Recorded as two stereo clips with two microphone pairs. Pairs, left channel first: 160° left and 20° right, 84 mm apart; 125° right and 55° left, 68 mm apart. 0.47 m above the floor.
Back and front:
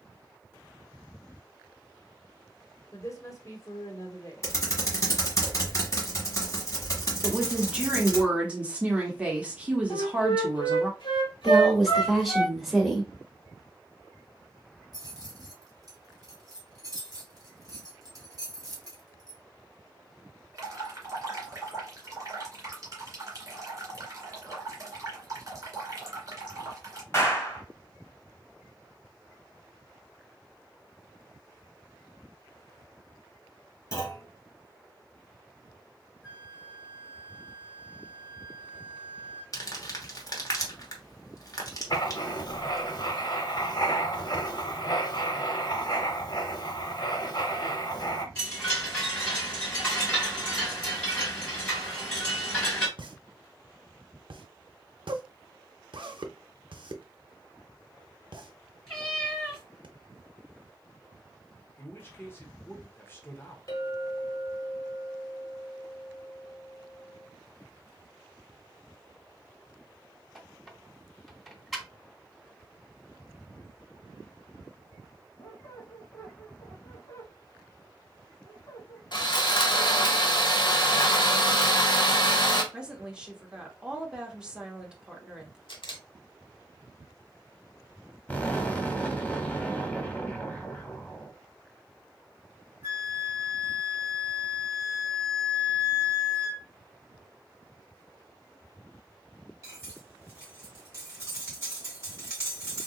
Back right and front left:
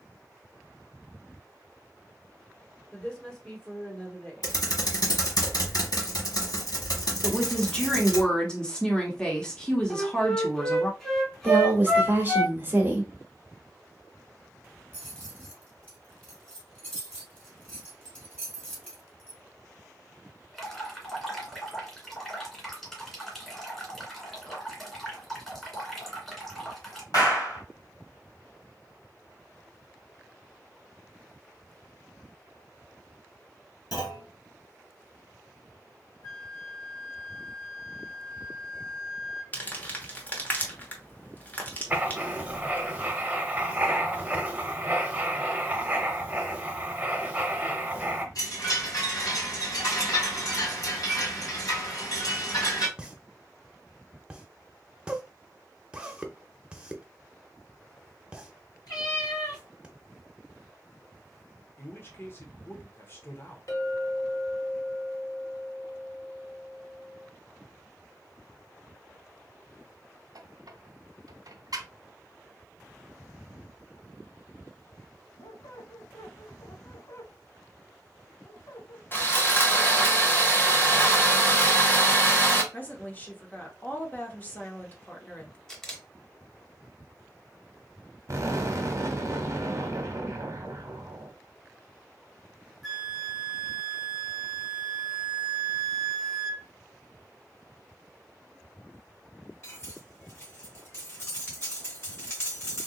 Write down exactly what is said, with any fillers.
But this must be for another day. But with his jeering words and sneering face, he was as hard to her as a rock. Belle was the fashion in the city. In which case it wouldn't have stood out. Presently she forgot all about her silent partner and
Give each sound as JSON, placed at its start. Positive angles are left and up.
{"t": 2.9, "sound": "a woman speaking", "azimuth_deg": 165, "distance_m": 1.2}
{"t": 4.4, "sound": "typing on a keyboard", "azimuth_deg": -145, "distance_m": 1.4}
{"t": 7.2, "sound": "a woman speaking", "azimuth_deg": -65, "distance_m": 0.9}
{"t": 9.9, "sound": "a flute", "azimuth_deg": 155, "distance_m": 0.8}
{"t": 11.4, "sound": "a woman speaking", "azimuth_deg": 65, "distance_m": 1.2}
{"t": 14.9, "sound": "keys jangling", "azimuth_deg": -55, "distance_m": 1.5}
{"t": 20.5, "sound": "dripping", "azimuth_deg": -45, "distance_m": 1.7}
{"t": 27.1, "sound": "a clap", "azimuth_deg": -140, "distance_m": 1.9}
{"t": 33.9, "sound": "a clunk", "azimuth_deg": -150, "distance_m": 1.7}
{"t": 36.2, "sound": "a flute", "azimuth_deg": -80, "distance_m": 1.9}
{"t": 39.5, "sound": "crumpling", "azimuth_deg": 180, "distance_m": 1.0}
{"t": 41.9, "sound": "writing", "azimuth_deg": 125, "distance_m": 0.6}
{"t": 48.4, "sound": "a chime", "azimuth_deg": -120, "distance_m": 2.5}
{"t": 53.0, "sound": "a pop", "azimuth_deg": -25, "distance_m": 0.6}
{"t": 58.9, "sound": "a cat meowing", "azimuth_deg": -115, "distance_m": 2.5}
{"t": 61.8, "sound": "a man speaking", "azimuth_deg": -150, "distance_m": 0.9}
{"t": 63.7, "sound": "a clink", "azimuth_deg": -160, "distance_m": 1.4}
{"t": 70.3, "sound": "a squeak", "azimuth_deg": 70, "distance_m": 0.6}
{"t": 75.4, "sound": "a squeak", "azimuth_deg": -155, "distance_m": 0.6}
{"t": 79.1, "sound": "sawing", "azimuth_deg": 180, "distance_m": 0.8}
{"t": 82.7, "sound": "a woman speaking", "azimuth_deg": -90, "distance_m": 0.8}
{"t": 85.7, "sound": "a camera shutter", "azimuth_deg": 155, "distance_m": 0.8}
{"t": 88.3, "sound": "an explosion", "azimuth_deg": 90, "distance_m": 0.9}
{"t": 92.8, "sound": "a flute", "azimuth_deg": -30, "distance_m": 1.0}
{"t": 99.6, "sound": "cutlery clinking", "azimuth_deg": -80, "distance_m": 2.5}